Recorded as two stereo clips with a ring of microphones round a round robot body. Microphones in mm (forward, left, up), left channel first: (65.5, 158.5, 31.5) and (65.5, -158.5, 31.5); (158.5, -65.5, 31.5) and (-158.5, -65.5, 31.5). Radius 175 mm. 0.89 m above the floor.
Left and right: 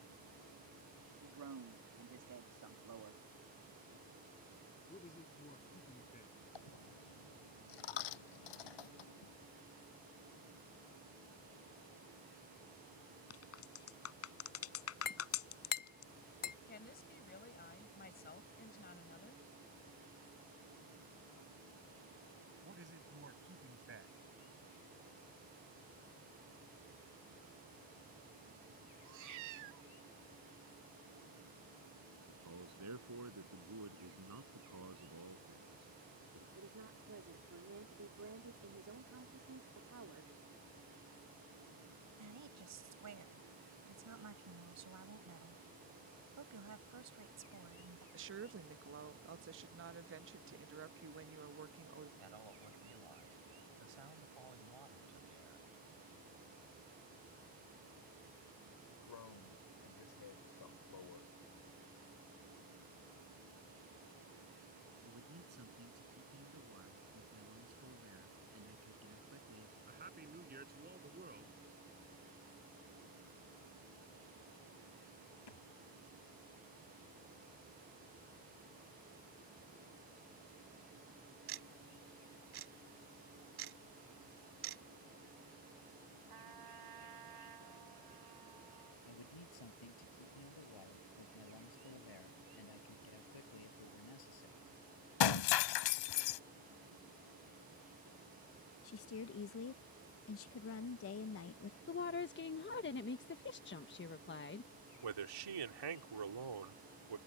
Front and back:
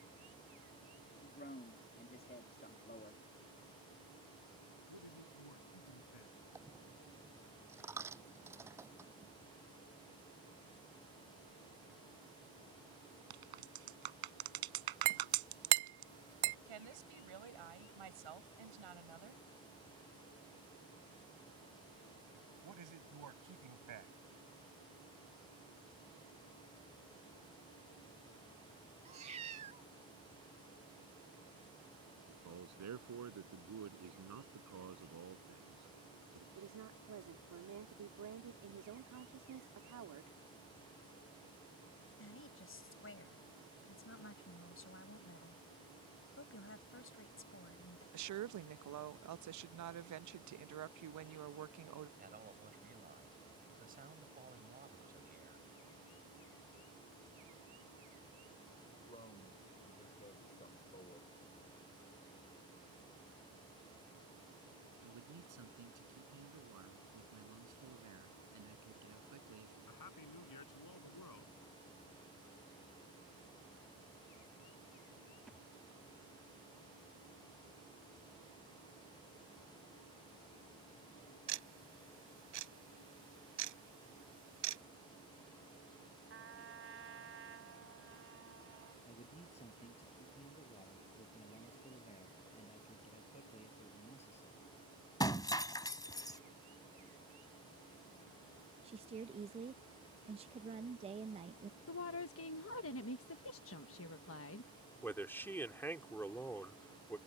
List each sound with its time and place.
1.2 s a man speaking: 60° right
4.9 s a man speaking: 20° left
6.5 s a dropped coin: 95° left
13.3 s a crack: 145° left
15.1 s a clink: 155° left
16.7 s a woman speaking: 155° left
22.6 s a man speaking: 150° right
29.1 s a cat meowing: 115° right
32.3 s a man speaking: 140° right
36.5 s a woman speaking: 145° right
42.2 s a woman speaking: 50° right
48.1 s a woman speaking: 145° right
52.2 s a man speaking: 115° right
58.9 s a man speaking: 75° left
65.0 s a man speaking: 145° right
69.9 s a man speaking: 25° right
75.5 s a thud: 90° left
81.5 s ticking: 145° right
86.3 s a trumpet: 125° right
89.0 s a man speaking: 75° left
95.2 s breaking glass: 80° left
98.8 s a woman speaking: 115° left
101.9 s a woman speaking: 40° left
105.0 s a man speaking: 85° right